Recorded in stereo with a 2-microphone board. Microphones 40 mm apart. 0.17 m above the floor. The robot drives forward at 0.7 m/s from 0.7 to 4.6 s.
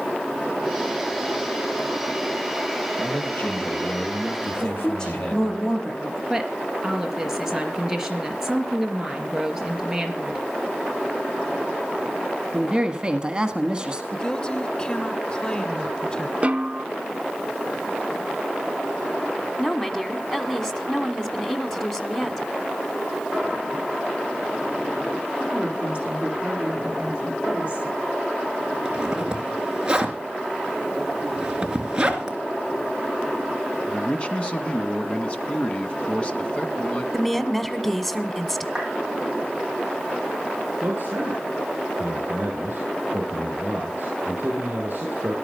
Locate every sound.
3.0 s a man speaking: 55° left (ahead or behind), 4 m; by 5.6 s 70° left (ahead or behind), 3.5 m
4.6 s a woman speaking: 15° left (ahead or behind), 9 m
6.3 s a woman speaking: 10° right (ahead or behind), 3.5 m
12.5 s a man speaking: 20° right (ahead or behind), 1.2 m
14.1 s a woman speaking: 25° left (ahead or behind), 1.7 m
16.4 s a snare drum: 30° right (ahead or behind), 0.8 m
19.6 s a woman speaking: 15° left (ahead or behind), 1.5 m
25.4 s a woman speaking: 30° right (ahead or behind), 8.5 m
28.9 s a zipper: 20° right (ahead or behind), 3 m
33.9 s a man speaking: 30° left (ahead or behind), 2.0 m
37.1 s a woman speaking: 5° left (ahead or behind), 1.6 m
38.8 s a clap: 15° right (ahead or behind), 7 m
40.8 s a man speaking: 55° right (ahead or behind), 6.5 m